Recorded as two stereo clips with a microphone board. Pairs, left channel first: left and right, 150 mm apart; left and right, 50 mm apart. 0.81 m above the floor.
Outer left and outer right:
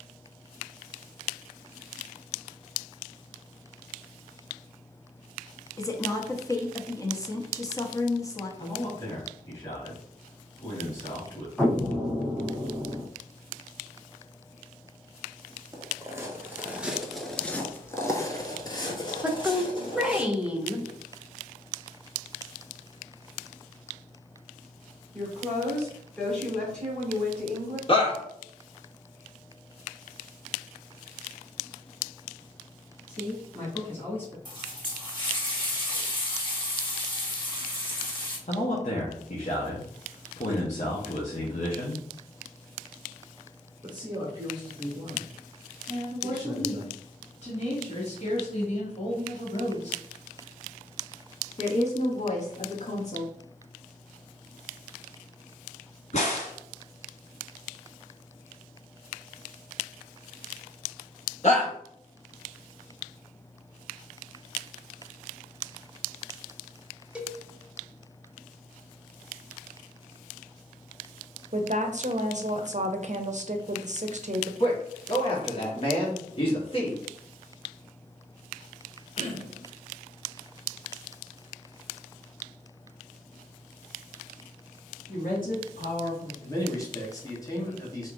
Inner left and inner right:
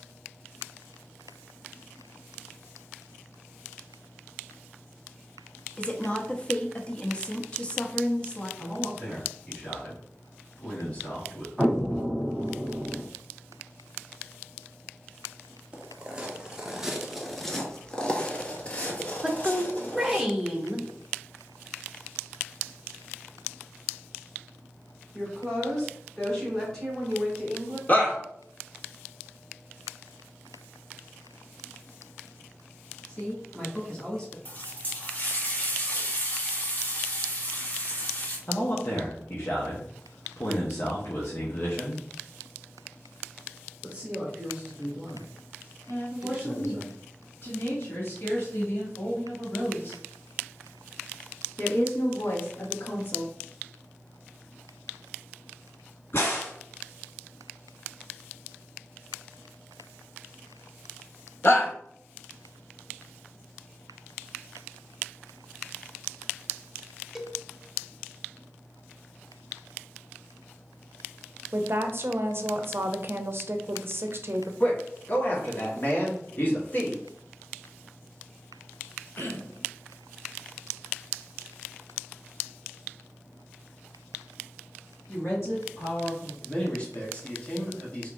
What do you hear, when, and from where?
5.8 s a woman speaking: 20° left (ahead or behind), 0.8 m
8.6 s a man speaking: 25° left (ahead or behind), 2.5 m
11.6 s an explosion: 5° left (ahead or behind), 1.0 m
15.7 s footsteps: 25° right (ahead or behind), 1.1 m; by 20.2 s 35° left (ahead or behind), 1.6 m
19.2 s a woman speaking: 10° right (ahead or behind), 0.9 m
25.1 s a woman speaking: 5° left (ahead or behind), 2 m
27.9 s a shout: 35° left (ahead or behind), 1.3 m
33.1 s a man speaking: 15° left (ahead or behind), 2.5 m
34.5 s a running tap: 30° left (ahead or behind), 2.5 m
38.5 s a man speaking: 50° left (ahead or behind), 0.9 m
43.8 s a man speaking: 25° right (ahead or behind), 0.8 m
45.9 s a woman speaking: 50° left (ahead or behind), 1.8 m
51.6 s a woman speaking: 50° left (ahead or behind), 1.2 m
56.1 s a crack: 50° left (ahead or behind), 1.8 m
61.4 s a shout: 50° left (ahead or behind), 1.5 m
67.2 s a cowbell: 10° right (ahead or behind), 0.5 m
71.5 s a woman speaking: 55° right (ahead or behind), 0.6 m
74.6 s a man speaking: 40° left (ahead or behind), 1.7 m
79.2 s throat clearing: 50° left (ahead or behind), 0.8 m
85.1 s a woman speaking: 55° left (ahead or behind), 2.0 m
86.4 s a man speaking: 25° left (ahead or behind), 1.7 m